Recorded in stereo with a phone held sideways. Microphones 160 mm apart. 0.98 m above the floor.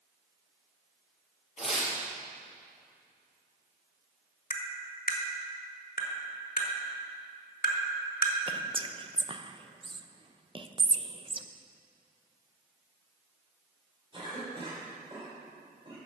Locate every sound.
1.6 s tearing paper: centre (ahead or behind), 5 m
4.5 s tapping: 65° left (ahead or behind), 2 m
8.5 s whispering: 30° right (ahead or behind), 0.7 m
14.1 s a cough: 30° right (ahead or behind), 3.5 m